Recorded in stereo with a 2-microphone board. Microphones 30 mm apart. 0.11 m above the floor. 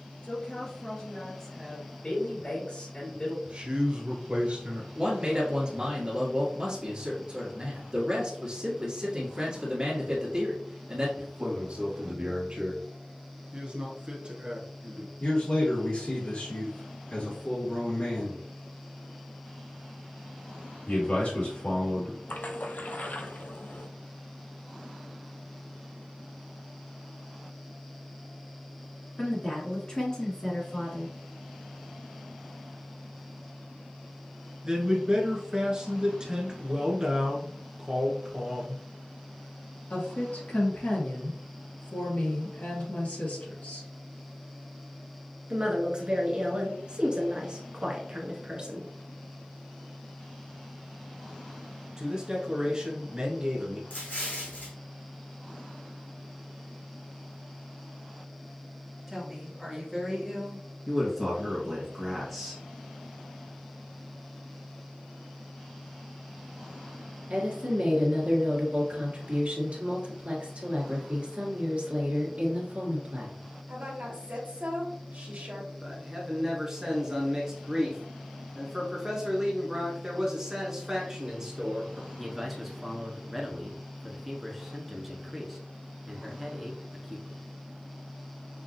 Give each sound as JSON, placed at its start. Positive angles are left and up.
{"t": 0.2, "sound": "a woman speaking", "side_deg": 50, "distance_m": 2.0}
{"t": 2.0, "sound": "a woman speaking", "side_deg": 40, "distance_m": 2.5}
{"t": 3.5, "sound": "a man speaking", "side_deg": -35, "distance_m": 1.5}
{"t": 5.0, "sound": "a man speaking", "side_deg": -30, "distance_m": 1.8}
{"t": 11.2, "sound": "a man speaking", "side_deg": -40, "distance_m": 2.0}
{"t": 13.5, "sound": "a man speaking", "side_deg": -30, "distance_m": 1.2}
{"t": 15.2, "sound": "a man speaking", "side_deg": 45, "distance_m": 2.0}
{"t": 20.9, "sound": "a man speaking", "side_deg": 55, "distance_m": 2.5}
{"t": 22.3, "sound": "a splash", "side_deg": 65, "distance_m": 0.6}
{"t": 29.2, "sound": "a woman speaking", "side_deg": 25, "distance_m": 1.8}
{"t": 34.6, "sound": "a man speaking", "side_deg": -25, "distance_m": 1.2}
{"t": 39.9, "sound": "a woman speaking", "side_deg": 55, "distance_m": 1.9}
{"t": 45.5, "sound": "a woman speaking", "side_deg": -30, "distance_m": 1.1}
{"t": 52.0, "sound": "a man speaking", "side_deg": -25, "distance_m": 1.2}
{"t": 53.9, "sound": "an explosion", "side_deg": 80, "distance_m": 2.5}
{"t": 59.1, "sound": "a woman speaking", "side_deg": 0, "distance_m": 1.8}
{"t": 60.9, "sound": "a man speaking", "side_deg": -5, "distance_m": 1.5}
{"t": 67.3, "sound": "a woman speaking", "side_deg": -45, "distance_m": 1.8}
{"t": 73.7, "sound": "a woman speaking", "side_deg": -55, "distance_m": 1.9}
{"t": 75.8, "sound": "a man speaking", "side_deg": -20, "distance_m": 1.5}
{"t": 82.2, "sound": "a man speaking", "side_deg": 0, "distance_m": 1.1}